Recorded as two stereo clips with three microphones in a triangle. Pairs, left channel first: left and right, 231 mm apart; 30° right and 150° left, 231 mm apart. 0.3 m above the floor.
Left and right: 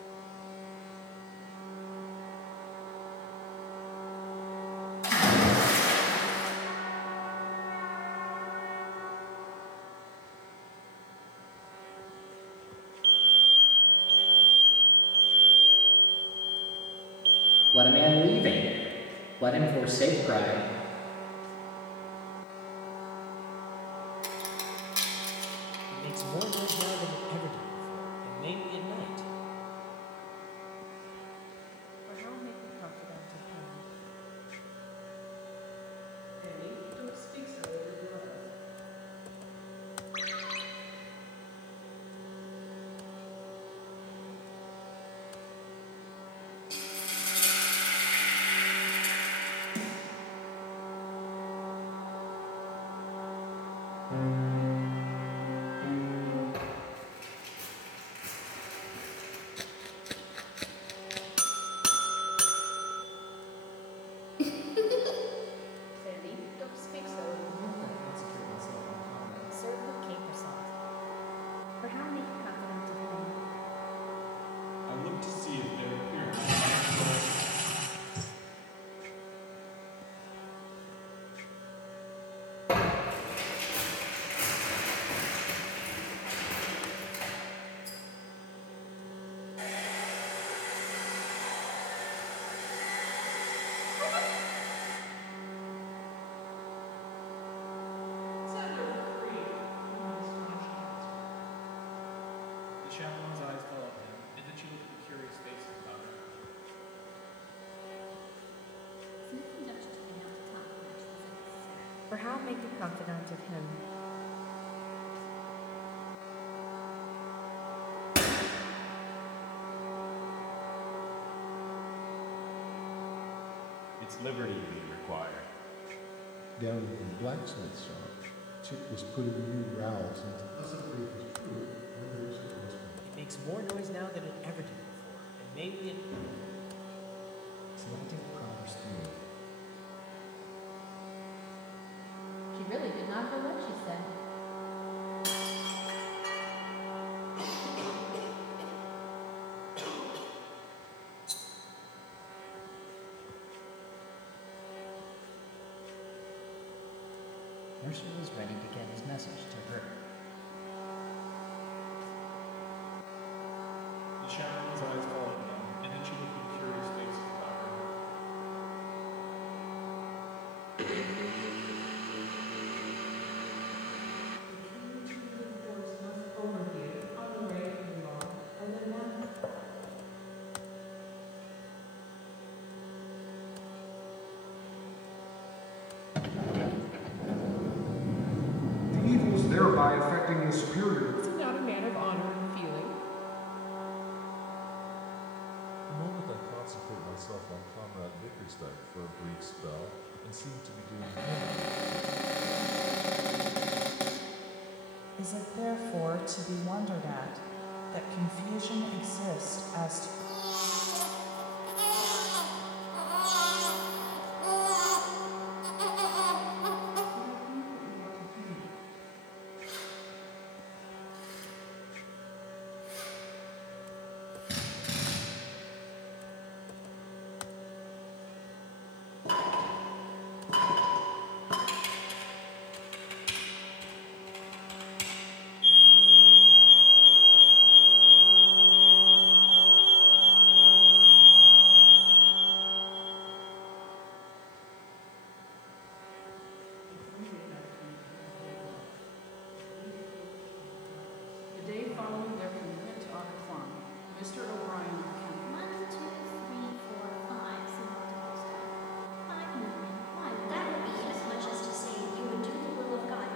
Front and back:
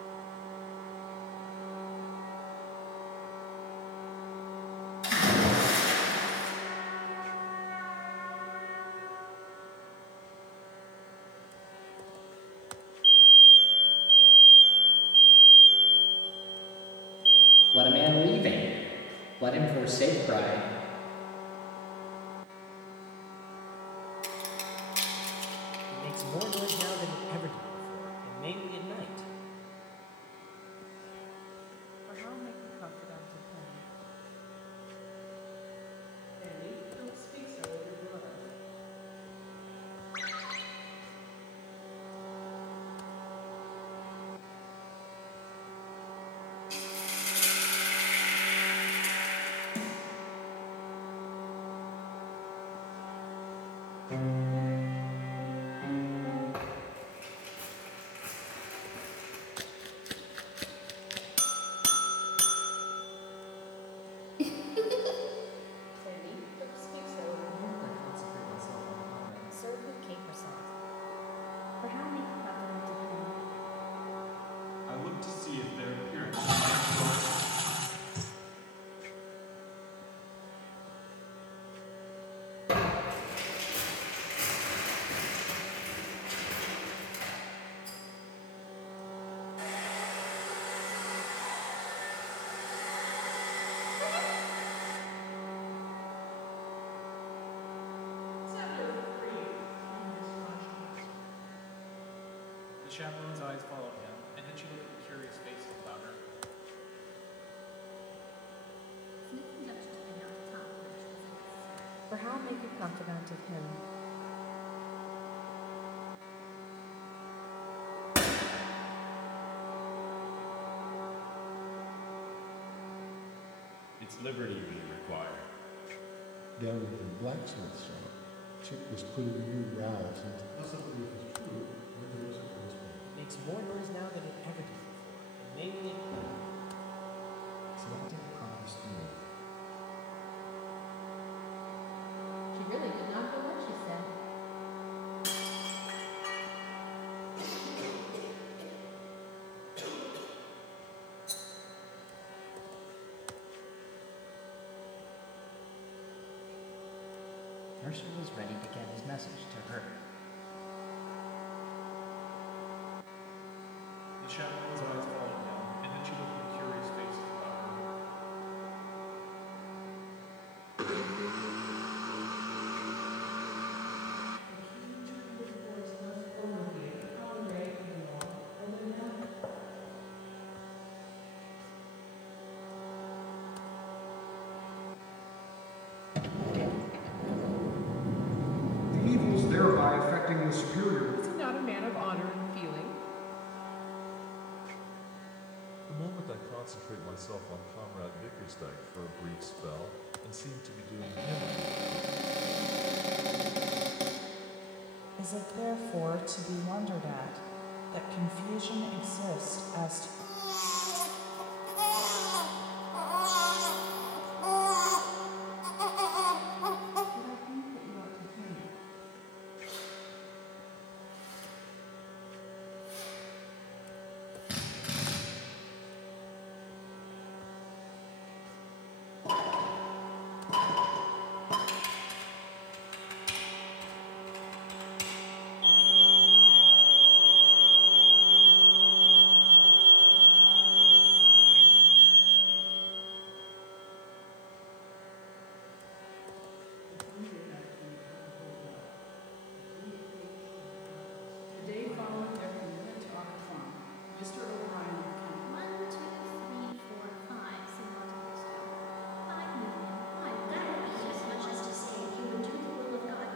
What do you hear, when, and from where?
5.0 s a splash: 165° left, 4 m
6.6 s a trumpet: 60° right, 2.5 m
13.0 s a fire alarm: 150° left, 4.5 m
17.7 s a man speaking: 10° left, 4 m
24.2 s a crack: 160° right, 1.6 m
25.9 s a man speaking: 105° right, 0.9 m
32.1 s a woman speaking: 45° left, 1.1 m
36.4 s a woman speaking: 110° right, 4.5 m
40.1 s a ringtone: 40° left, 0.7 m
46.7 s frying: 155° left, 1.9 m
49.8 s a snare drum: 110° right, 2.5 m
54.1 s a piano: 115° right, 5 m
56.5 s tearing paper: 130° right, 3 m
59.6 s crumpling: straight behind, 0.8 m
61.4 s a buzzer: 175° right, 0.5 m
64.4 s a giggle: 105° left, 1.8 m
66.0 s a woman speaking: 175° left, 1.5 m
67.5 s a man speaking: 15° right, 4 m
69.5 s a woman speaking: 55° right, 1.0 m
71.8 s a woman speaking: 110° left, 1.1 m
74.9 s a man speaking: 35° left, 2.5 m
76.3 s a toilet flushing: 140° right, 0.5 m
82.7 s tearing paper: 170° left, 5.5 m
87.8 s a rattle: 115° right, 4 m
89.6 s a hair dryer: 35° left, 2.0 m
94.0 s a giggle: 10° right, 2 m
98.5 s a woman speaking: 15° right, 4.5 m
102.8 s a man speaking: 120° right, 1.8 m
109.2 s a woman speaking: 150° left, 3 m
112.1 s a woman speaking: 155° left, 0.9 m
118.2 s a door slam: 135° right, 2.5 m
124.0 s a man speaking: 15° right, 1.4 m
126.6 s a man speaking: 140° left, 1.1 m
130.5 s a man speaking: 65° right, 3.5 m
133.1 s a man speaking: 5° right, 0.9 m
136.1 s a cupboard door: 140° right, 4.5 m
137.8 s a man speaking: 80° left, 2 m
142.5 s a woman speaking: 170° left, 1.3 m
145.2 s dishes clattering: 55° right, 2 m
147.4 s a cough: 175° right, 4 m
151.3 s a rattle: 175° right, 1.1 m
157.8 s a man speaking: 55° left, 1.3 m
164.2 s a man speaking: 140° left, 1.9 m
170.8 s a blender: 135° right, 0.5 m
174.5 s a woman speaking: 10° right, 4.5 m
176.3 s a woman speaking: 175° right, 4.5 m
179.2 s a gunshot: 30° left, 0.8 m
186.2 s a sliding door: 170° right, 0.8 m
188.9 s a man speaking: 165° left, 3.5 m
191.2 s a woman speaking: 50° left, 1.0 m
195.9 s a man speaking: 115° right, 0.9 m
201.0 s a cupboard door: 165° left, 0.9 m
205.2 s a woman speaking: 155° right, 1.1 m
210.2 s a baby crying: 110° right, 1.0 m
217.2 s a woman speaking: 100° right, 1.9 m
219.6 s keys jangling: 90° right, 3 m
224.5 s a drill: 125° right, 2.5 m
229.2 s knocking: 85° right, 2 m
231.7 s typing on a keyboard: 145° right, 2 m
235.6 s a fire alarm: 50° right, 2.5 m
246.9 s a man speaking: 115° right, 3.5 m
251.5 s a woman speaking: 5° right, 3 m
255.4 s a woman speaking: 155° left, 2.5 m
260.5 s a woman speaking: straight behind, 4.5 m